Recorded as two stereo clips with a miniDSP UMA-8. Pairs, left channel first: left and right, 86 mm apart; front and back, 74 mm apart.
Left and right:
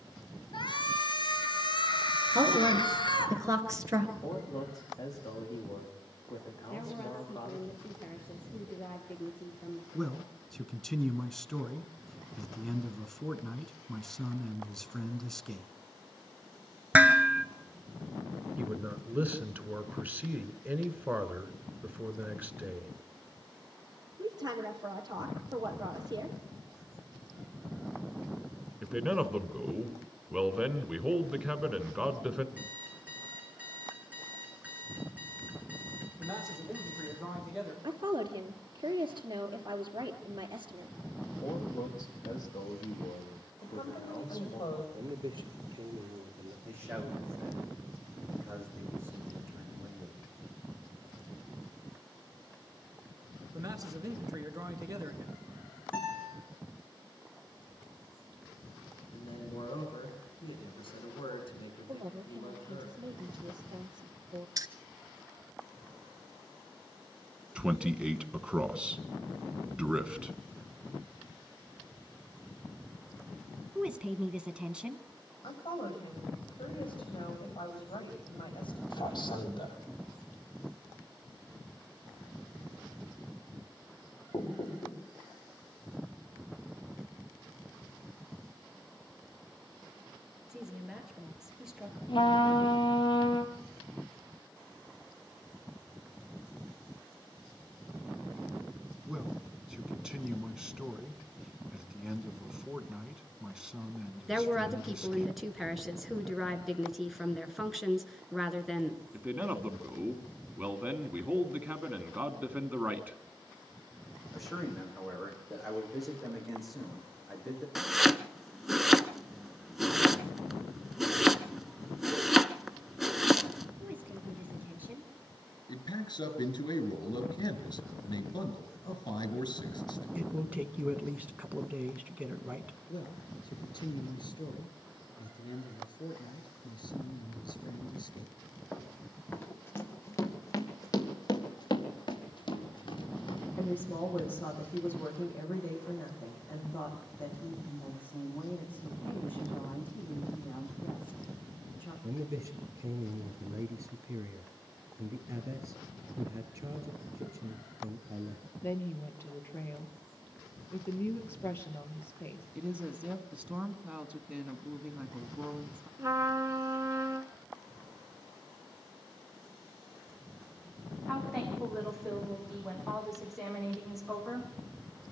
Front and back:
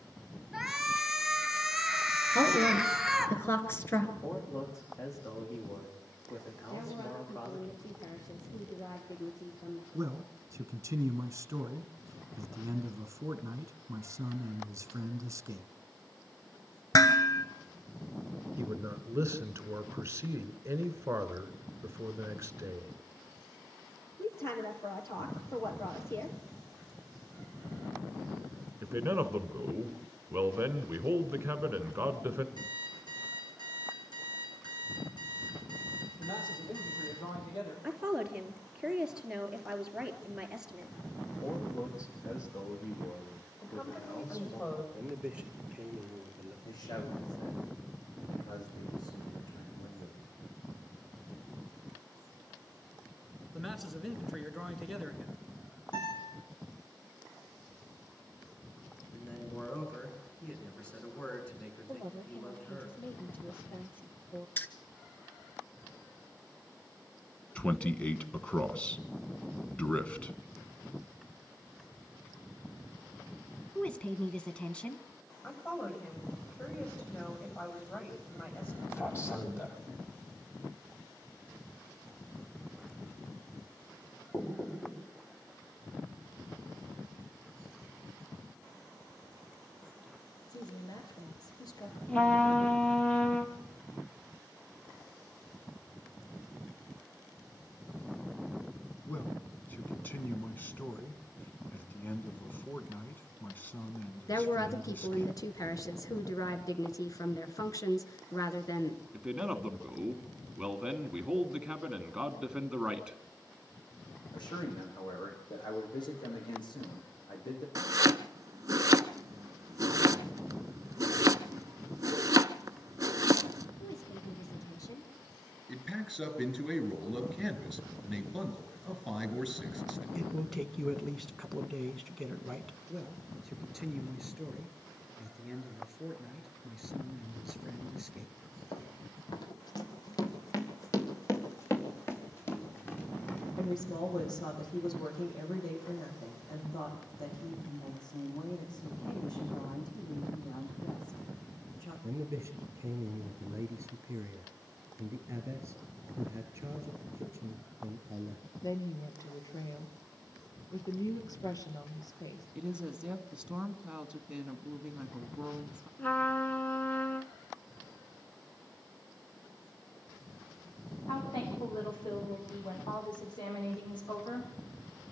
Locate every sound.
0.5 s a shout: 95° left, 2.5 m
2.4 s a woman speaking: 50° right, 2.5 m
4.2 s a man speaking: 45° left, 8.5 m
6.7 s a woman speaking: 25° left, 3 m
9.9 s a man speaking: 175° left, 1.6 m
16.9 s dishes clattering: 15° right, 1.4 m
18.6 s a man speaking: 150° right, 1.6 m
24.2 s a woman speaking: 55° right, 4 m
28.8 s a man speaking: 160° right, 1.6 m
32.6 s an alarm clock: 15° right, 6 m
36.2 s a man speaking: 5° right, 7.5 m
37.8 s a woman speaking: 100° right, 3.5 m
41.4 s a man speaking: 40° left, 6 m
43.6 s a woman speaking: 65° left, 6 m
44.9 s a man speaking: 105° right, 3 m
46.6 s a man speaking: 25° right, 8.5 m
53.5 s a man speaking: 90° right, 2 m
55.9 s a guitar: 15° left, 10 m
59.1 s a man speaking: 70° left, 9 m
61.9 s a woman speaking: 60° right, 3 m
64.6 s keys jangling: 55° right, 1.2 m
67.5 s a man speaking: 35° right, 1.1 m
73.8 s a woman speaking: 35° right, 1.0 m
75.4 s a woman speaking: 65° left, 8 m
78.9 s a man speaking: 55° left, 6 m
84.3 s knocking: 50° left, 7.5 m
90.5 s a woman speaking: 5° right, 3 m
92.1 s a trumpet: 75° left, 1.9 m
99.1 s a man speaking: 15° right, 1.4 m
104.3 s a woman speaking: straight ahead, 2.0 m
109.1 s a man speaking: 120° right, 1.7 m
114.3 s a man speaking: straight ahead, 7.5 m
117.8 s chopping: 175° right, 0.7 m
123.8 s a woman speaking: 25° right, 3 m
125.7 s a man speaking: 90° left, 2.5 m
130.2 s a man speaking: 85° right, 1.0 m
132.9 s a man speaking: 90° left, 3 m
138.7 s running footsteps: 10° left, 3 m; by 143.4 s 65° left, 5 m
143.6 s a woman speaking: 25° left, 8 m
147.7 s a woman speaking: 20° left, 9 m
152.0 s a man speaking: 140° right, 2.5 m
158.6 s a woman speaking: 30° left, 3 m
162.6 s a woman speaking: 130° right, 1.2 m
166.0 s a trumpet: 55° right, 1.1 m
171.1 s a woman speaking: 5° right, 8 m